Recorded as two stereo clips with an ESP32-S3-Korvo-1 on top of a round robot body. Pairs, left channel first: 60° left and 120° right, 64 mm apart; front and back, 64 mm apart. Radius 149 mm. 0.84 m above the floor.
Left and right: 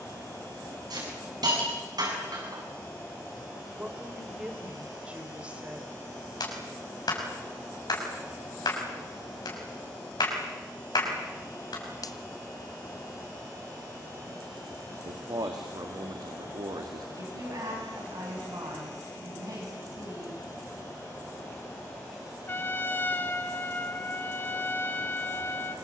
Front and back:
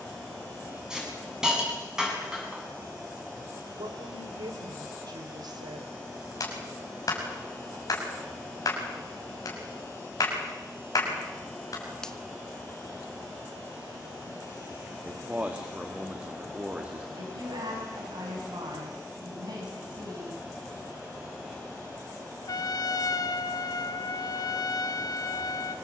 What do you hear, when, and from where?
0.9 s a hiss: 100° right, 7.5 m
3.8 s a woman speaking: 165° left, 3.5 m
6.4 s a clap: 35° left, 6 m
12.0 s a finger snap: 80° left, 1.6 m
15.1 s a man speaking: 105° right, 2.5 m
17.2 s a woman speaking: 155° right, 6.5 m
22.5 s a trumpet: straight ahead, 1.7 m